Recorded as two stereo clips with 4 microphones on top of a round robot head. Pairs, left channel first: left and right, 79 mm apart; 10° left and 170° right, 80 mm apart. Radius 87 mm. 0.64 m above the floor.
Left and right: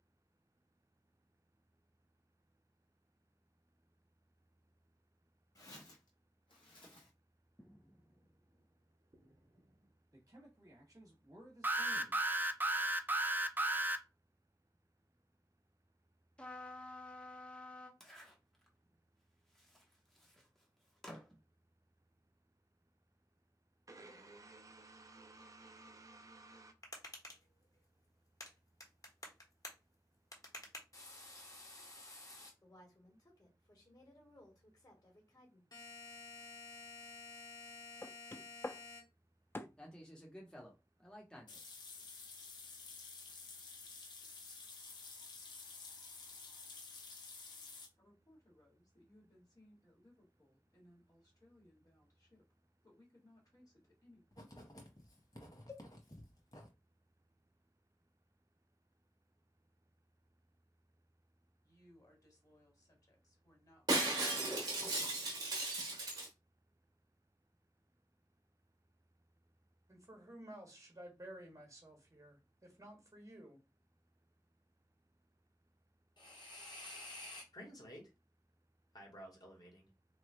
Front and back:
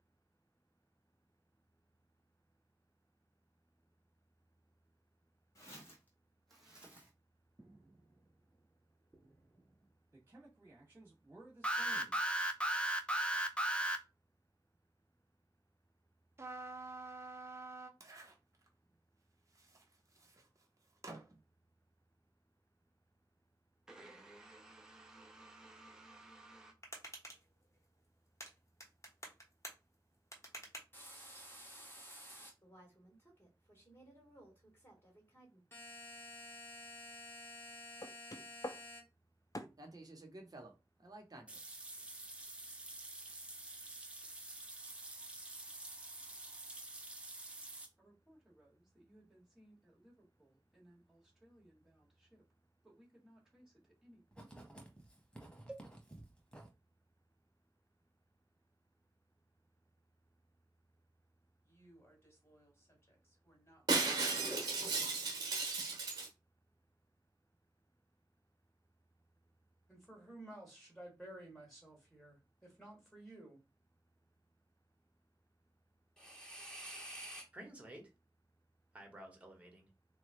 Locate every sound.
5.5 s footsteps: 55° left, 1.7 m; by 7.1 s 125° left, 1.3 m
7.6 s footsteps: 165° left, 0.6 m; by 10.0 s 70° right, 1.4 m
10.1 s a man speaking: 120° right, 1.3 m
11.6 s an alarm: 55° right, 0.6 m
16.4 s a trumpet: 160° left, 0.7 m
18.0 s a zipper: 175° left, 1.1 m
23.9 s a blender: 95° right, 0.6 m
26.8 s tapping: 55° left, 1.2 m
30.9 s frying: 65° left, 1.4 m
32.6 s a woman speaking: 65° left, 1.7 m
35.7 s a buzzer: 65° left, 1.3 m
38.0 s knocking: 35° left, 0.5 m
39.8 s a man speaking: 165° left, 1.0 m
41.5 s a running tap: 110° left, 0.8 m
48.0 s a woman speaking: 105° left, 1.7 m
54.3 s writing: 80° left, 0.5 m
55.7 s a cowbell: 115° left, 0.6 m
61.6 s a woman speaking: 60° left, 1.8 m
63.9 s breaking glass: 130° right, 1.0 m
69.9 s a man speaking: 80° right, 1.3 m
76.2 s a hiss: 90° left, 1.5 m
77.5 s a man speaking: 115° left, 1.4 m